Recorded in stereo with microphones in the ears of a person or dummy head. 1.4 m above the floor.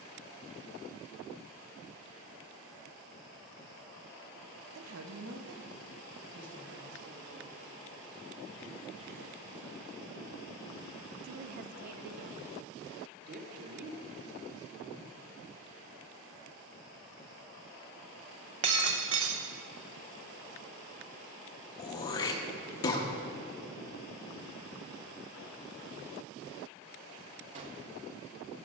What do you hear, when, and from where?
4.8 s a woman speaking: 75° right (ahead or behind), 0.5 m
11.2 s a woman speaking: 55° right (ahead or behind), 0.6 m
13.3 s a woman speaking: 50° right (ahead or behind), 1.2 m
18.6 s breaking glass: 35° right (ahead or behind), 0.6 m
21.8 s throat clearing: 20° left (ahead or behind), 0.8 m
27.6 s a gunshot: 40° right (ahead or behind), 1.0 m